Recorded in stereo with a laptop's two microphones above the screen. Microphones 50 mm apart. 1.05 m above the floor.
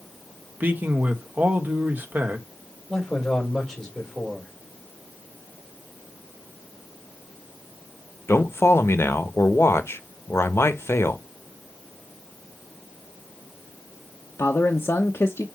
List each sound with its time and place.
0.6 s a man speaking: 40° right (ahead or behind), 1.5 m
2.9 s a man speaking: 10° left (ahead or behind), 4 m
8.3 s a man speaking: 55° left (ahead or behind), 1.1 m
14.4 s a man speaking: 55° left (ahead or behind), 0.9 m